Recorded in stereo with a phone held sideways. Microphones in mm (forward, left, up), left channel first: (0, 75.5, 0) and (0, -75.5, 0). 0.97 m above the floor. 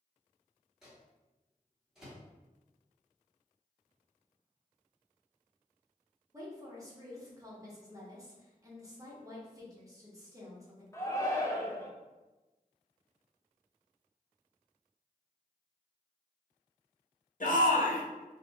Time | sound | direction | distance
0.8 | a microwave | 5° right (ahead or behind) | 1.4 m
6.3 | a woman speaking | 25° right (ahead or behind) | 1.1 m
10.9 | a shout | 20° left (ahead or behind) | 0.7 m
17.4 | a shout | 60° left (ahead or behind) | 0.8 m